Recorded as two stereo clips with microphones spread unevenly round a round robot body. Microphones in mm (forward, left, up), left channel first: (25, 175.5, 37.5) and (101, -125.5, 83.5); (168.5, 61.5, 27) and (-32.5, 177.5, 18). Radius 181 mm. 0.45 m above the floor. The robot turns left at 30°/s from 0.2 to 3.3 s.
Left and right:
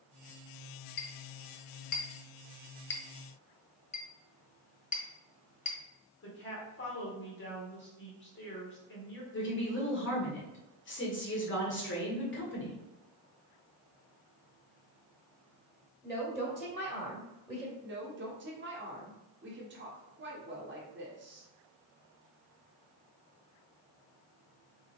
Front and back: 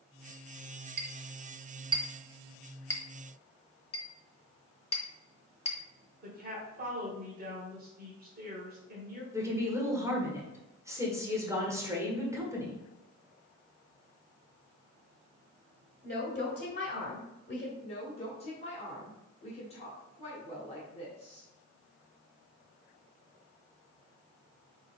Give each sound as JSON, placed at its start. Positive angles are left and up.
{"t": 1.0, "sound": "a clink", "azimuth_deg": 110, "distance_m": 1.2}
{"t": 6.2, "sound": "a woman speaking", "azimuth_deg": 125, "distance_m": 1.8}
{"t": 9.3, "sound": "a woman speaking", "azimuth_deg": 80, "distance_m": 1.8}
{"t": 16.0, "sound": "a woman speaking", "azimuth_deg": 10, "distance_m": 2.0}
{"t": 17.8, "sound": "a woman speaking", "azimuth_deg": -65, "distance_m": 1.5}